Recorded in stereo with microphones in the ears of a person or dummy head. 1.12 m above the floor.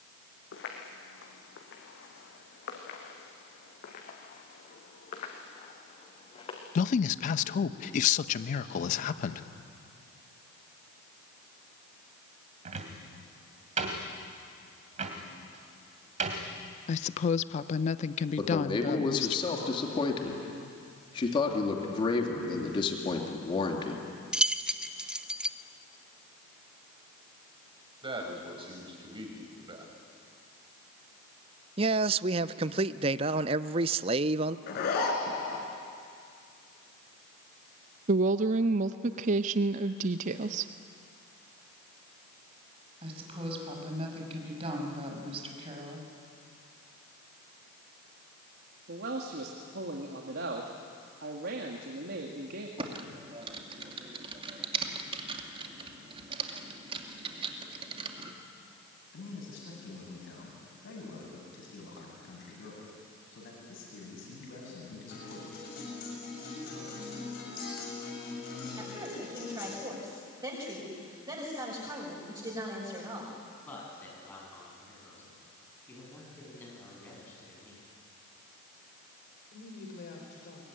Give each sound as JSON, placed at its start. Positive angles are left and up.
{"t": 0.5, "sound": "footsteps", "side_deg": 75, "distance_m": 4.5}
{"t": 6.8, "sound": "a man speaking", "side_deg": 45, "distance_m": 0.9}
{"t": 12.7, "sound": "a cupboard door", "side_deg": -45, "distance_m": 2.5}
{"t": 16.9, "sound": "a woman speaking", "side_deg": 40, "distance_m": 0.7}
{"t": 18.4, "sound": "a man speaking", "side_deg": 30, "distance_m": 2.5}
{"t": 24.3, "sound": "keys jangling", "side_deg": -5, "distance_m": 0.9}
{"t": 28.0, "sound": "a man speaking", "side_deg": -30, "distance_m": 5.0}
{"t": 31.8, "sound": "a man speaking", "side_deg": -35, "distance_m": 0.5}
{"t": 34.7, "sound": "a zipper", "side_deg": 60, "distance_m": 3.5}
{"t": 38.1, "sound": "a woman speaking", "side_deg": -50, "distance_m": 0.6}
{"t": 43.0, "sound": "a woman speaking", "side_deg": -35, "distance_m": 5.5}
{"t": 48.9, "sound": "a man speaking", "side_deg": -65, "distance_m": 2.0}
{"t": 52.8, "sound": "typing on a keyboard", "side_deg": -35, "distance_m": 2.5}
{"t": 59.1, "sound": "a man speaking", "side_deg": 75, "distance_m": 8.0}
{"t": 65.1, "sound": "a guitar", "side_deg": 65, "distance_m": 7.5}
{"t": 68.8, "sound": "a woman speaking", "side_deg": -25, "distance_m": 5.5}
{"t": 73.7, "sound": "a man speaking", "side_deg": 10, "distance_m": 9.0}
{"t": 79.5, "sound": "a woman speaking", "side_deg": 60, "distance_m": 4.0}